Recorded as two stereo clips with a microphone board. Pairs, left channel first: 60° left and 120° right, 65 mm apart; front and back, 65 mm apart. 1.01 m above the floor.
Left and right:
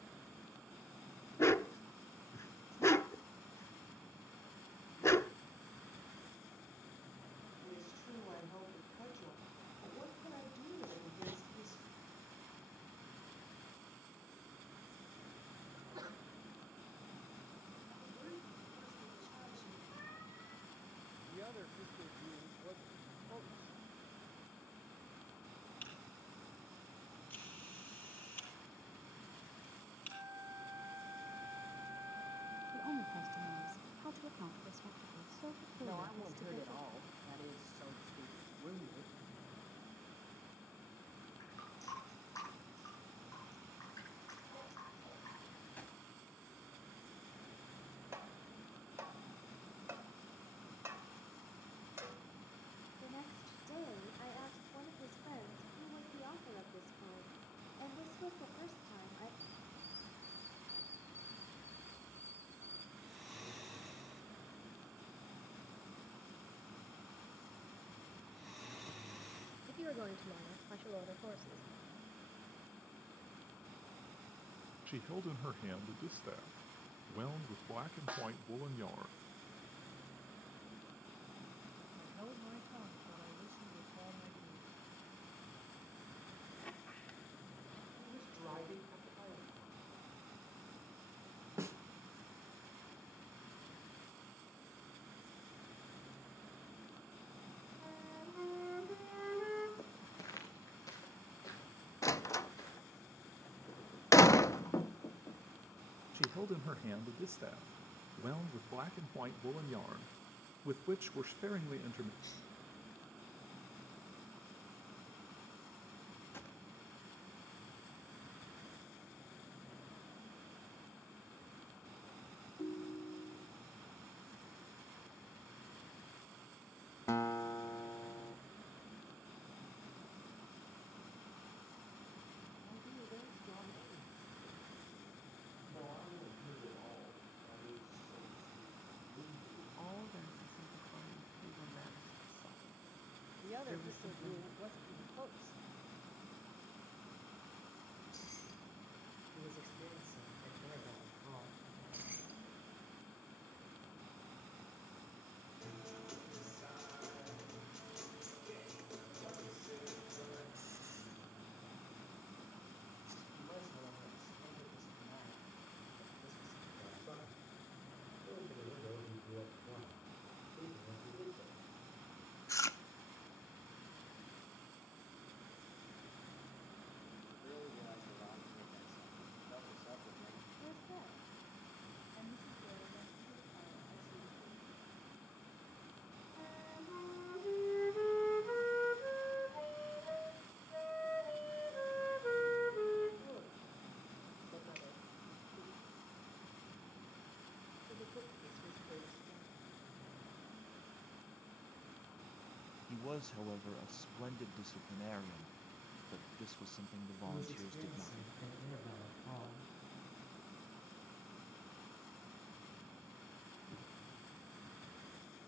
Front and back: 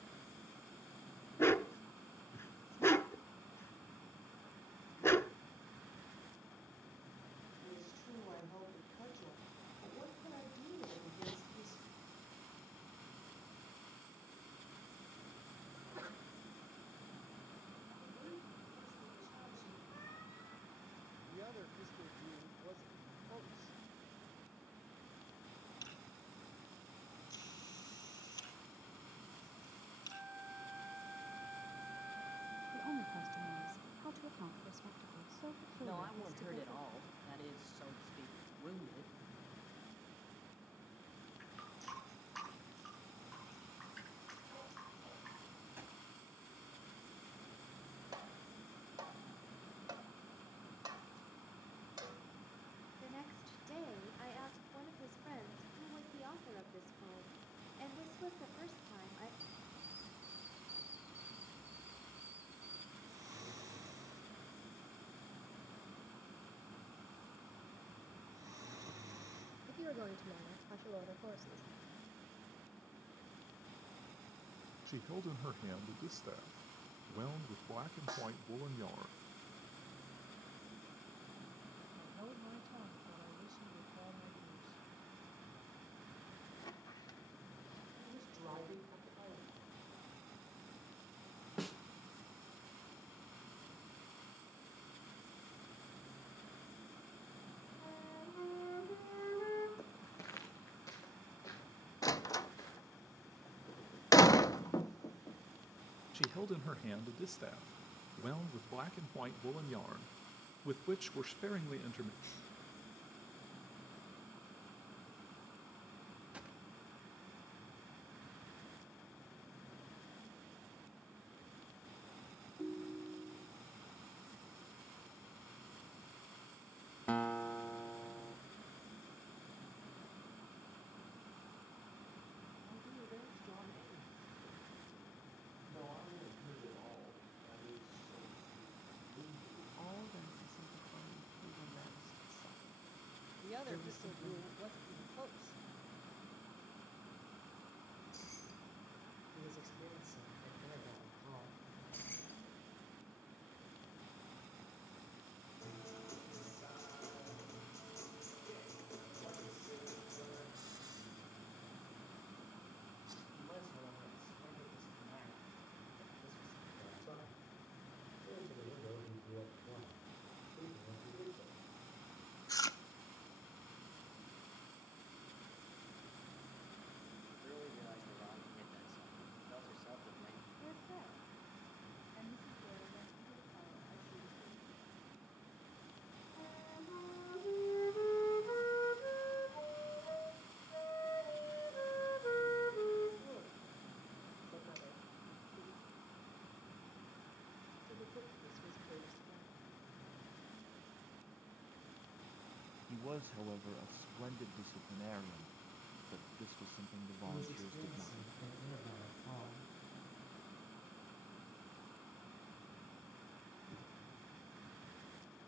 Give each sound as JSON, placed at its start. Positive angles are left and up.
{"t": 1.4, "sound": "a dog barking", "azimuth_deg": 35, "distance_m": 0.7}
{"t": 7.6, "sound": "a woman speaking", "azimuth_deg": 25, "distance_m": 8.0}
{"t": 10.8, "sound": "writing", "azimuth_deg": -75, "distance_m": 1.0}
{"t": 15.7, "sound": "a sneeze", "azimuth_deg": -130, "distance_m": 1.6}
{"t": 17.9, "sound": "a woman speaking", "azimuth_deg": 145, "distance_m": 6.5}
{"t": 19.9, "sound": "a cat meowing", "azimuth_deg": 20, "distance_m": 6.0}
{"t": 21.3, "sound": "a woman speaking", "azimuth_deg": 180, "distance_m": 0.5}
{"t": 25.8, "sound": "a camera shutter", "azimuth_deg": 0, "distance_m": 9.0}
{"t": 30.1, "sound": "a flute", "azimuth_deg": -115, "distance_m": 1.0}
{"t": 32.7, "sound": "a woman speaking", "azimuth_deg": -155, "distance_m": 1.2}
{"t": 35.8, "sound": "a man speaking", "azimuth_deg": -90, "distance_m": 1.7}
{"t": 41.4, "sound": "a running tap", "azimuth_deg": 90, "distance_m": 9.0}
{"t": 45.8, "sound": "a gunshot", "azimuth_deg": 125, "distance_m": 1.9}
{"t": 48.1, "sound": "tapping", "azimuth_deg": -170, "distance_m": 2.5}
{"t": 53.0, "sound": "a woman speaking", "azimuth_deg": 80, "distance_m": 2.0}
{"t": 59.4, "sound": "a squeak", "azimuth_deg": 115, "distance_m": 2.0}
{"t": 63.0, "sound": "snoring", "azimuth_deg": 150, "distance_m": 4.0}
{"t": 69.7, "sound": "a woman speaking", "azimuth_deg": 175, "distance_m": 0.9}
{"t": 74.9, "sound": "a man speaking", "azimuth_deg": 175, "distance_m": 0.7}
{"t": 78.1, "sound": "a snare drum", "azimuth_deg": 175, "distance_m": 0.7}
{"t": 82.0, "sound": "a woman speaking", "azimuth_deg": -170, "distance_m": 1.8}
{"t": 86.5, "sound": "a squeak", "azimuth_deg": -10, "distance_m": 1.2}
{"t": 88.0, "sound": "a woman speaking", "azimuth_deg": 170, "distance_m": 5.5}
{"t": 91.6, "sound": "a snare drum", "azimuth_deg": -90, "distance_m": 1.3}
{"t": 97.8, "sound": "a flute", "azimuth_deg": -40, "distance_m": 3.5}
{"t": 99.8, "sound": "footsteps", "azimuth_deg": 40, "distance_m": 3.0}
{"t": 102.0, "sound": "a door slam", "azimuth_deg": 25, "distance_m": 0.6}
{"t": 106.1, "sound": "a man speaking", "azimuth_deg": -85, "distance_m": 1.3}
{"t": 112.2, "sound": "a cough", "azimuth_deg": 40, "distance_m": 2.5}
{"t": 116.3, "sound": "a gunshot", "azimuth_deg": 110, "distance_m": 1.8}
{"t": 122.6, "sound": "a ringtone", "azimuth_deg": 85, "distance_m": 0.6}
{"t": 127.1, "sound": "a guitar", "azimuth_deg": 60, "distance_m": 0.9}
{"t": 132.6, "sound": "a woman speaking", "azimuth_deg": 110, "distance_m": 2.0}
{"t": 135.6, "sound": "a man speaking", "azimuth_deg": 95, "distance_m": 7.5}
{"t": 139.8, "sound": "a woman speaking", "azimuth_deg": 0, "distance_m": 1.9}
{"t": 143.4, "sound": "a woman speaking", "azimuth_deg": -110, "distance_m": 0.8}
{"t": 147.9, "sound": "keys jangling", "azimuth_deg": 40, "distance_m": 3.5}
{"t": 149.3, "sound": "a man speaking", "azimuth_deg": 180, "distance_m": 4.0}
{"t": 151.7, "sound": "keys jangling", "azimuth_deg": -60, "distance_m": 0.8}
{"t": 155.6, "sound": "a guitar", "azimuth_deg": -40, "distance_m": 3.0}
{"t": 160.5, "sound": "a hiss", "azimuth_deg": -165, "distance_m": 8.0}
{"t": 163.3, "sound": "a man speaking", "azimuth_deg": 75, "distance_m": 4.0}
{"t": 166.8, "sound": "a man speaking", "azimuth_deg": -15, "distance_m": 5.5}
{"t": 172.5, "sound": "chewing", "azimuth_deg": 25, "distance_m": 0.7}
{"t": 177.3, "sound": "a man speaking", "azimuth_deg": 95, "distance_m": 2.5}
{"t": 180.6, "sound": "a woman speaking", "azimuth_deg": 55, "distance_m": 1.7}
{"t": 186.4, "sound": "a flute", "azimuth_deg": -15, "distance_m": 3.0}
{"t": 193.2, "sound": "a woman speaking", "azimuth_deg": 40, "distance_m": 4.0}
{"t": 194.8, "sound": "dripping", "azimuth_deg": 170, "distance_m": 3.0}
{"t": 197.9, "sound": "a woman speaking", "azimuth_deg": 165, "distance_m": 3.0}
{"t": 202.9, "sound": "a man speaking", "azimuth_deg": 135, "distance_m": 0.6}
{"t": 207.2, "sound": "a man speaking", "azimuth_deg": 20, "distance_m": 9.0}
{"t": 213.7, "sound": "a thud", "azimuth_deg": 135, "distance_m": 5.5}